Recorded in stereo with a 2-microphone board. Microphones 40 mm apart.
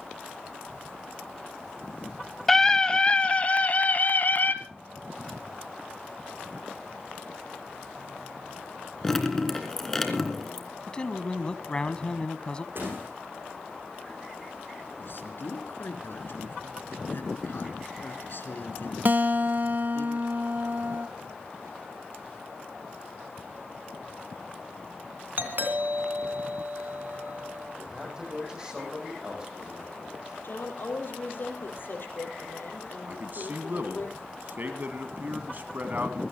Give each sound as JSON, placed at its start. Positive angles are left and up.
{"t": 2.5, "sound": "a scream", "side_deg": 10, "distance_m": 1.1}
{"t": 9.0, "sound": "dripping", "side_deg": 10, "distance_m": 3.0}
{"t": 10.9, "sound": "a man speaking", "side_deg": 25, "distance_m": 1.4}
{"t": 12.8, "sound": "a door slam", "side_deg": -55, "distance_m": 8.5}
{"t": 15.0, "sound": "a man speaking", "side_deg": 60, "distance_m": 3.5}
{"t": 19.1, "sound": "a guitar", "side_deg": -50, "distance_m": 0.6}
{"t": 25.4, "sound": "a doorbell", "side_deg": -50, "distance_m": 3.0}
{"t": 27.8, "sound": "a man speaking", "side_deg": -15, "distance_m": 9.5}
{"t": 30.4, "sound": "a woman speaking", "side_deg": 60, "distance_m": 6.0}
{"t": 33.1, "sound": "a man speaking", "side_deg": -50, "distance_m": 1.9}